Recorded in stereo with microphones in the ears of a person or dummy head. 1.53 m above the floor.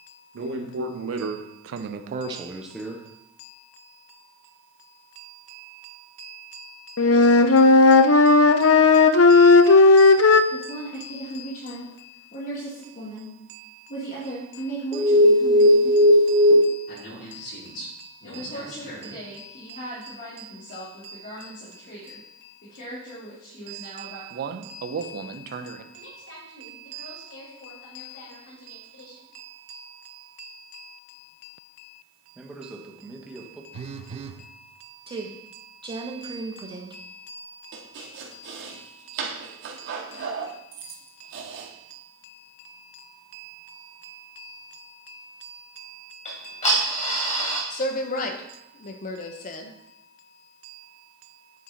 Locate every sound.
0.3 s a man speaking: 65° right (ahead or behind), 2 m; by 3.1 s 10° left (ahead or behind), 1.3 m
7.0 s a flute: 65° left (ahead or behind), 0.6 m
10.5 s a woman speaking: 45° left (ahead or behind), 2 m
14.9 s an alarm: 20° left (ahead or behind), 1.6 m
16.9 s a man speaking: 70° left (ahead or behind), 5.5 m
18.2 s a woman speaking: 50° left (ahead or behind), 3 m
24.3 s a man speaking: 55° right (ahead or behind), 1.0 m
25.9 s a woman speaking: 70° left (ahead or behind), 5.5 m
32.4 s a man speaking: 5° right (ahead or behind), 1.7 m
33.7 s a phone buzzing: 35° right (ahead or behind), 1.0 m
35.1 s a woman speaking: 25° right (ahead or behind), 1.2 m
37.7 s chopping: 60° right (ahead or behind), 2.0 m
40.7 s keys jangling: 55° right (ahead or behind), 1.3 m
46.2 s ticking: 40° left (ahead or behind), 2.5 m
47.7 s a woman speaking: 45° left (ahead or behind), 1.3 m